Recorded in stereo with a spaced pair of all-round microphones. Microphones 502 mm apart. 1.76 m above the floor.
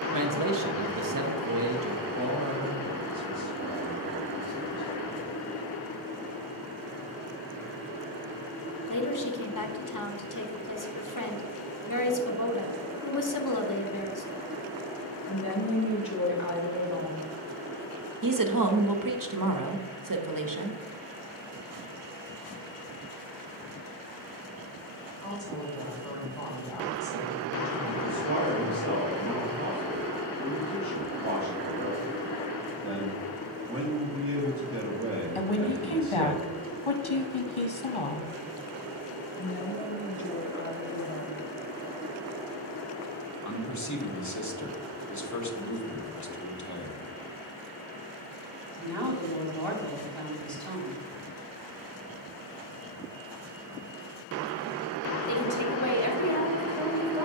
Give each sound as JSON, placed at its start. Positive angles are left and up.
{"t": 0.1, "sound": "a man speaking", "side_deg": -45, "distance_m": 0.6}
{"t": 2.0, "sound": "a man speaking", "side_deg": 30, "distance_m": 2.5}
{"t": 8.9, "sound": "a woman speaking", "side_deg": 40, "distance_m": 0.9}
{"t": 15.3, "sound": "a woman speaking", "side_deg": 45, "distance_m": 2.5}
{"t": 18.2, "sound": "a woman speaking", "side_deg": -40, "distance_m": 0.7}
{"t": 25.2, "sound": "a woman speaking", "side_deg": 5, "distance_m": 2.5}
{"t": 27.9, "sound": "a man speaking", "side_deg": 35, "distance_m": 2.0}
{"t": 32.8, "sound": "a man speaking", "side_deg": -25, "distance_m": 1.2}
{"t": 35.4, "sound": "a woman speaking", "side_deg": 75, "distance_m": 0.9}
{"t": 39.4, "sound": "a woman speaking", "side_deg": 25, "distance_m": 0.9}
{"t": 43.4, "sound": "a man speaking", "side_deg": 35, "distance_m": 1.0}
{"t": 48.8, "sound": "a woman speaking", "side_deg": -65, "distance_m": 2.0}
{"t": 55.3, "sound": "a woman speaking", "side_deg": -60, "distance_m": 2.0}